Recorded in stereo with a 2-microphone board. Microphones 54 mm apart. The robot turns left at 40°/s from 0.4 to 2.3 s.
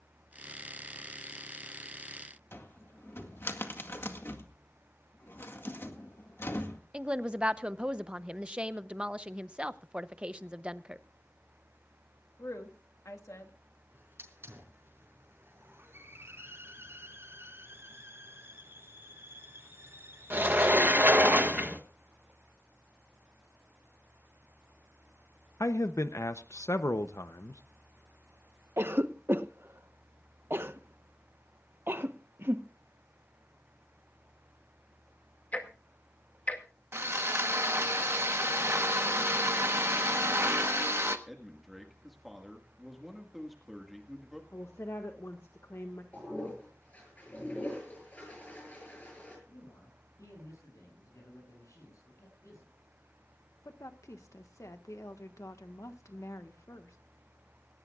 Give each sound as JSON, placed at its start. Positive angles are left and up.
{"t": 2.5, "sound": "a cupboard door", "side_deg": 45, "distance_m": 1.9}
{"t": 6.9, "sound": "a woman speaking", "side_deg": -20, "distance_m": 0.7}
{"t": 12.4, "sound": "a woman speaking", "side_deg": 65, "distance_m": 1.8}
{"t": 13.9, "sound": "a hiss", "side_deg": -45, "distance_m": 4.5}
{"t": 20.3, "sound": "a sliding door", "side_deg": -40, "distance_m": 1.5}
{"t": 25.6, "sound": "a man speaking", "side_deg": 70, "distance_m": 0.6}
{"t": 28.8, "sound": "a cough", "side_deg": -45, "distance_m": 1.0}
{"t": 35.5, "sound": "ticking", "side_deg": 30, "distance_m": 2.0}
{"t": 36.9, "sound": "sawing", "side_deg": -55, "distance_m": 1.2}
{"t": 41.3, "sound": "a man speaking", "side_deg": 0, "distance_m": 1.7}
{"t": 44.5, "sound": "a woman speaking", "side_deg": 60, "distance_m": 1.5}
{"t": 46.1, "sound": "a toilet flushing", "side_deg": 30, "distance_m": 7.5}
{"t": 49.5, "sound": "a man speaking", "side_deg": 80, "distance_m": 8.5}
{"t": 53.6, "sound": "a woman speaking", "side_deg": 70, "distance_m": 1.4}